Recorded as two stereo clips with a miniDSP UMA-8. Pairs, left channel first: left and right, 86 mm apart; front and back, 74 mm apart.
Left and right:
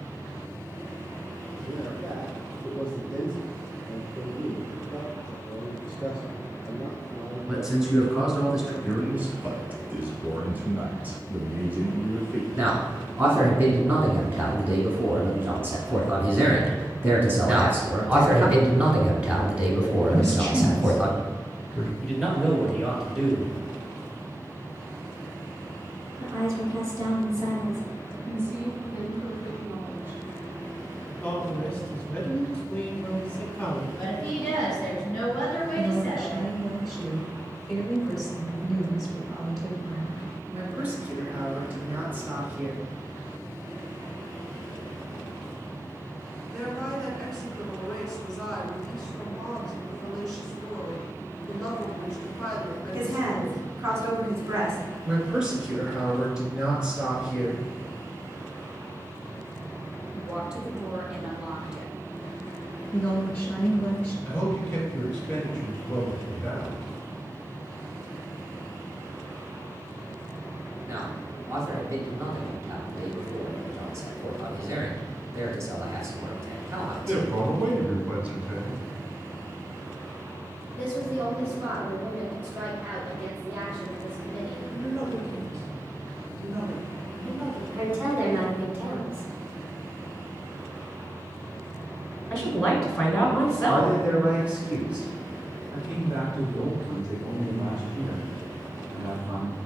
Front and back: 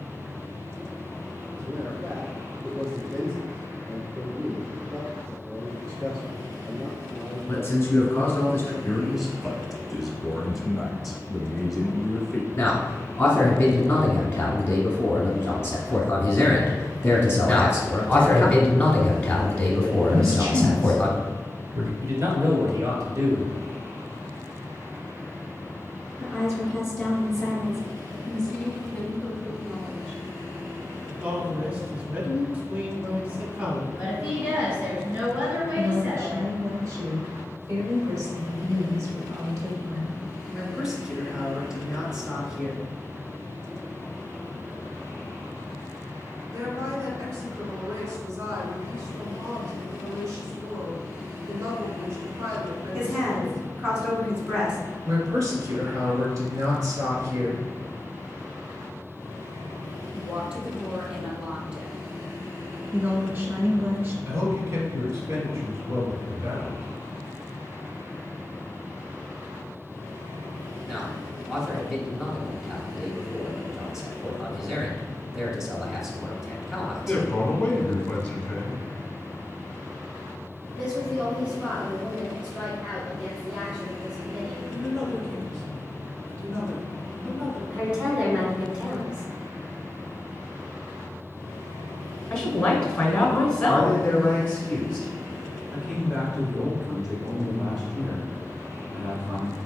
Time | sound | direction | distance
1.5 | a man speaking | 145° right | 2.0 m
7.5 | a man speaking | 15° right | 1.3 m
8.8 | a man speaking | 100° right | 1.0 m
12.6 | a man speaking | 55° right | 1.2 m
17.5 | a man speaking | 40° right | 1.0 m
20.1 | a man speaking | 160° left | 1.7 m
22.0 | a man speaking | 175° right | 1.8 m
26.2 | a woman speaking | 95° right | 1.9 m
28.2 | a woman speaking | 75° right | 1.2 m
31.2 | a man speaking | 140° left | 1.2 m
34.0 | a woman speaking | 160° left | 1.2 m
35.7 | a woman speaking | 175° left | 1.9 m
40.5 | a man speaking | 120° right | 1.4 m
46.5 | a woman speaking | 170° left | 1.8 m
52.9 | a woman speaking | 115° right | 1.6 m
55.0 | a man speaking | 170° right | 1.8 m
60.1 | a woman speaking | 150° right | 1.1 m
62.9 | a woman speaking | 150° left | 1.8 m
64.2 | a man speaking | 160° left | 1.8 m
70.9 | a man speaking | 100° right | 1.4 m
77.0 | a man speaking | 60° right | 1.2 m
80.8 | a woman speaking | 120° right | 1.5 m
84.7 | a woman speaking | 90° right | 2.0 m
87.7 | a woman speaking | 125° right | 1.8 m
92.3 | a woman speaking | 35° left | 1.0 m
93.7 | a man speaking | 35° right | 1.3 m
95.7 | a man speaking | 100° right | 1.5 m